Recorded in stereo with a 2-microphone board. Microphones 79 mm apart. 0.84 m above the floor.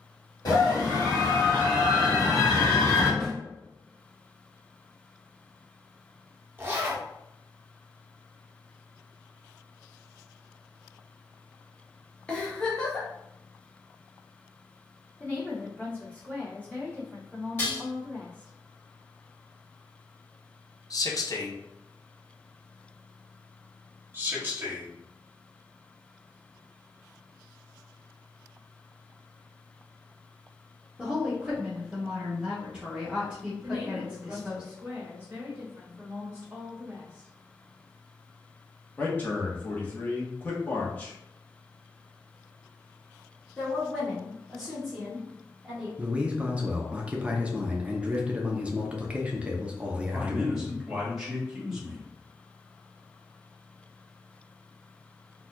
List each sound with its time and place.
0.5 s a scream: 50° left (ahead or behind), 1.5 m; by 3.1 s 30° left (ahead or behind), 1.9 m
3.2 s a snare drum: 5° right (ahead or behind), 1.3 m
6.6 s a zipper: 25° right (ahead or behind), 0.7 m
12.3 s a giggle: 10° left (ahead or behind), 0.9 m
15.2 s a woman speaking: 20° left (ahead or behind), 1.9 m
17.6 s dishes clattering: 25° left (ahead or behind), 2.0 m
20.9 s a man speaking: 50° left (ahead or behind), 0.5 m
24.1 s a man speaking: 25° right (ahead or behind), 1.3 m
31.0 s a woman speaking: 15° right (ahead or behind), 1.0 m
33.6 s a woman speaking: 25° right (ahead or behind), 1.0 m
39.0 s a man speaking: 20° left (ahead or behind), 1.0 m
43.6 s a woman speaking: centre (ahead or behind), 1.0 m
46.0 s a man speaking: 15° right (ahead or behind), 0.6 m
50.1 s a man speaking: 5° right (ahead or behind), 1.5 m